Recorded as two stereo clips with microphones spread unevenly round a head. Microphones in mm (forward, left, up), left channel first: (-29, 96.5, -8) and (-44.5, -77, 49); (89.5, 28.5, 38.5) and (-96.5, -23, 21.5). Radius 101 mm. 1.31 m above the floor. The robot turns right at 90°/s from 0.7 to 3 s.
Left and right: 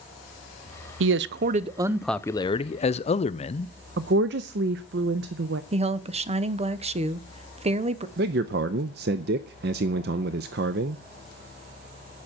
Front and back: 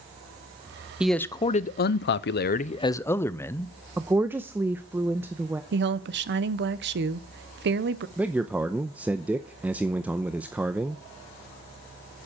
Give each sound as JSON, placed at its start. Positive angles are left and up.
{"t": 1.0, "sound": "a man speaking", "azimuth_deg": -85, "distance_m": 0.6}
{"t": 4.0, "sound": "a woman speaking", "azimuth_deg": -85, "distance_m": 0.6}
{"t": 5.7, "sound": "a woman speaking", "azimuth_deg": -160, "distance_m": 0.9}
{"t": 8.2, "sound": "a man speaking", "azimuth_deg": -80, "distance_m": 0.5}